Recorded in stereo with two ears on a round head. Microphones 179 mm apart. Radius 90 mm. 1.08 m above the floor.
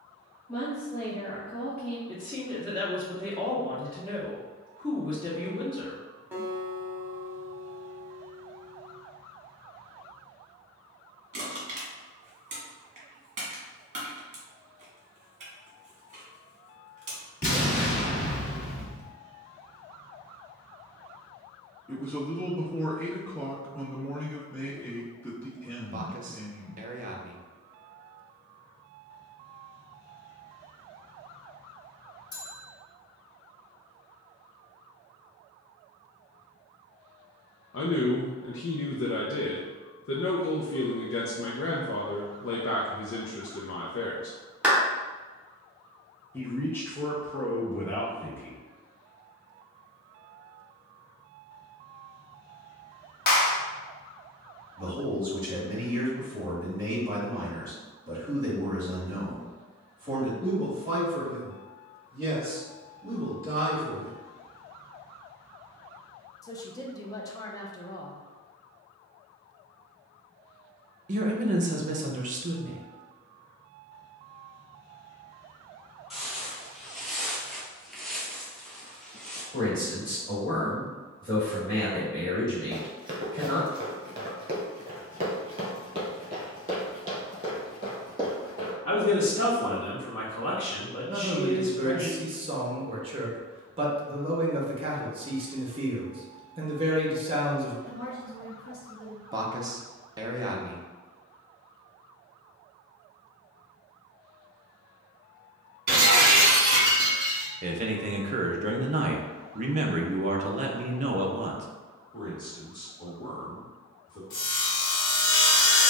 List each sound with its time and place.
0.5 s a woman speaking: 20° left (ahead or behind), 1.2 m
2.1 s a woman speaking: 25° left (ahead or behind), 1.4 m
6.3 s a guitar: 10° right (ahead or behind), 1.0 m
11.3 s crushing: 35° right (ahead or behind), 1.3 m
17.4 s an explosion: 45° left (ahead or behind), 1.9 m
21.9 s a man speaking: 10° left (ahead or behind), 1.4 m
25.9 s a man speaking: 40° right (ahead or behind), 0.6 m
32.3 s a bell: 20° left (ahead or behind), 1.7 m
37.7 s a man speaking: 65° left (ahead or behind), 0.6 m
44.6 s a clap: 10° right (ahead or behind), 0.9 m
46.3 s a man speaking: 10° left (ahead or behind), 0.7 m
53.3 s a clap: 50° left (ahead or behind), 0.9 m
54.8 s a man speaking: 20° right (ahead or behind), 2.0 m
60.4 s a man speaking: 15° right (ahead or behind), 1.9 m
66.4 s a woman speaking: 20° left (ahead or behind), 0.6 m
71.1 s a woman speaking: 40° right (ahead or behind), 0.7 m
76.1 s footsteps: centre (ahead or behind), 1.5 m; by 79.4 s 5° left (ahead or behind), 1.3 m
79.5 s a man speaking: 20° left (ahead or behind), 1.8 m
82.7 s running footsteps: 20° right (ahead or behind), 1.2 m
88.8 s a man speaking: 35° left (ahead or behind), 1.1 m
91.1 s a man speaking: 30° right (ahead or behind), 0.9 m
97.9 s a woman speaking: 60° left (ahead or behind), 1.4 m
99.3 s a man speaking: 20° right (ahead or behind), 0.6 m
105.9 s breaking glass: 45° right (ahead or behind), 1.1 m
107.6 s a man speaking: 35° right (ahead or behind), 0.6 m
112.1 s a man speaking: 25° left (ahead or behind), 1.4 m
114.3 s sawing: 65° left (ahead or behind), 1.2 m